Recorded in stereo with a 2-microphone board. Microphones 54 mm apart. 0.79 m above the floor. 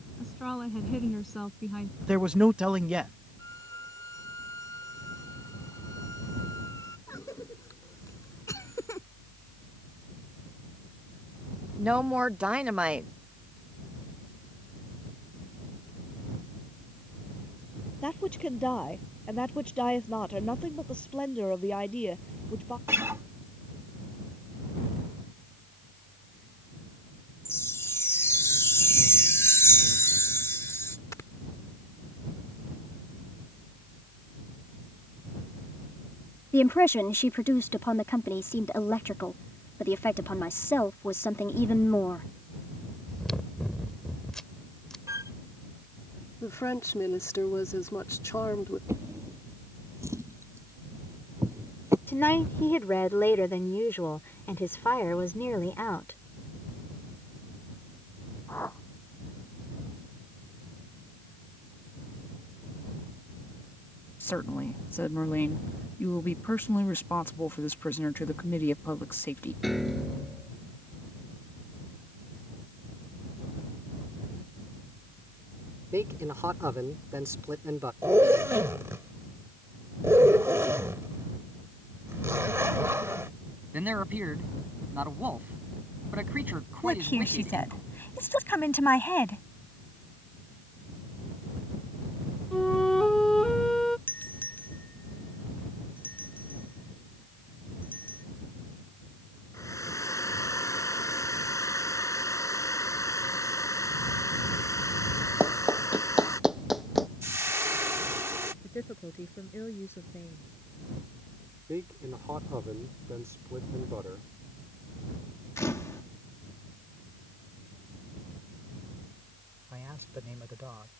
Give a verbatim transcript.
Estrella had hidden herself behind... There was no telling yet. No more dynamite. That which can die, and that which dieth not, are nothing but the splendor of the idea which... The impression she produced upon the company seemed electrical, but the effect upon myself was something even more. The French minister was as much charmed with... Tonight he had read later than usual, and his fire was nearly out. Certainly, said Merlin. You will be personally responsible for this prisoner to the Committee of Public Safety. Bake in a hot oven, then split and butter. Then there appeared, not a wolf, but a creature quite as wicked. Look here, she said. It's just come into my head. Difficulty from ill use of fame. Bake in a hot oven, then split in butter. I asked the name of the dog.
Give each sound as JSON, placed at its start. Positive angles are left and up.
{"t": 0.2, "sound": "a woman speaking", "side_deg": 0}
{"t": 2.0, "sound": "a man speaking", "side_deg": -15}
{"t": 3.4, "sound": "a violin", "side_deg": 80}
{"t": 7.1, "sound": "a cough", "side_deg": 80}
{"t": 11.8, "sound": "a woman speaking", "side_deg": -20}
{"t": 18.0, "sound": "a woman speaking", "side_deg": 20}
{"t": 22.9, "sound": "a guitar", "side_deg": -55}
{"t": 27.4, "sound": "a chime", "side_deg": 60}
{"t": 31.1, "sound": "snoring", "side_deg": 75}
{"t": 36.5, "sound": "a woman speaking", "side_deg": 55}
{"t": 43.1, "sound": "chewing", "side_deg": 10}
{"t": 45.1, "sound": "a flute", "side_deg": -85}
{"t": 46.4, "sound": "a woman speaking", "side_deg": 65}
{"t": 48.9, "sound": "a drawer", "side_deg": -65}
{"t": 52.1, "sound": "a woman speaking", "side_deg": 50}
{"t": 58.5, "sound": "a whoosh", "side_deg": 45}
{"t": 64.2, "sound": "a woman speaking", "side_deg": 45}
{"t": 69.6, "sound": "a piano", "side_deg": 0}
{"t": 75.9, "sound": "a man speaking", "side_deg": -60}
{"t": 78.0, "sound": "a zipper", "side_deg": -60}
{"t": 83.7, "sound": "a man speaking", "side_deg": -35}
{"t": 86.8, "sound": "a woman speaking", "side_deg": 40}
{"t": 92.5, "sound": "a flute", "side_deg": 10}
{"t": 94.1, "sound": "a doorbell", "side_deg": 40}
{"t": 99.5, "sound": "a hair dryer", "side_deg": 85}
{"t": 105.4, "sound": "running footsteps", "side_deg": -45}
{"t": 107.2, "sound": "frying", "side_deg": -55}
{"t": 108.6, "sound": "a woman speaking", "side_deg": 50}
{"t": 111.7, "sound": "a man speaking", "side_deg": -65}
{"t": 115.6, "sound": "a camera shutter", "side_deg": 65}
{"t": 119.7, "sound": "a man speaking", "side_deg": -50}